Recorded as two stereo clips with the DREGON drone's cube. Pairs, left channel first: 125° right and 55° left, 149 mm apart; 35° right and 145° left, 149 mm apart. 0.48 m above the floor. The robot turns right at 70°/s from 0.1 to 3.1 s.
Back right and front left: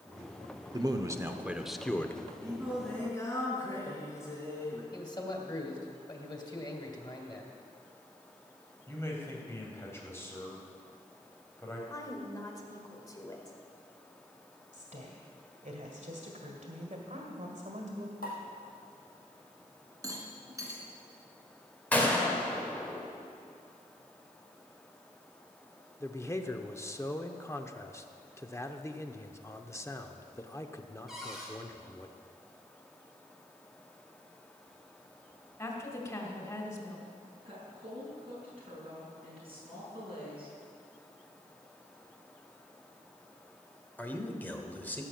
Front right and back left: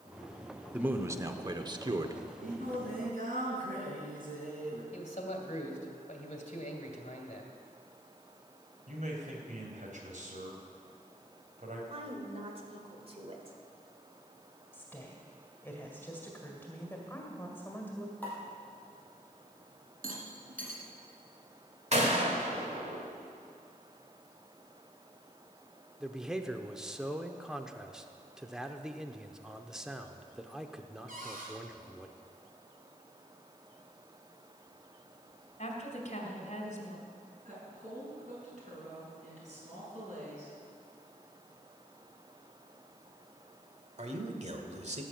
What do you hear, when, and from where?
0.7 s a man speaking: 75° left, 0.8 m; by 2.2 s straight behind, 0.8 m
2.4 s singing: 115° left, 4 m; by 4.8 s 165° left, 4 m
4.9 s a man speaking: 65° right, 2.0 m
8.9 s a man speaking: 165° left, 3 m
11.9 s a woman speaking: 175° left, 1.9 m
14.7 s a woman speaking: 40° left, 1.7 m
18.2 s a pop: 115° right, 3.5 m
20.0 s a rattle: 125° left, 2.5 m
21.9 s a gunshot: 160° left, 1.9 m
26.0 s a man speaking: 140° right, 0.7 m
31.1 s a cupboard door: 145° left, 3 m
35.6 s a woman speaking: 60° right, 2.5 m
37.5 s a woman speaking: 105° left, 5.5 m
44.0 s a man speaking: 160° left, 1.5 m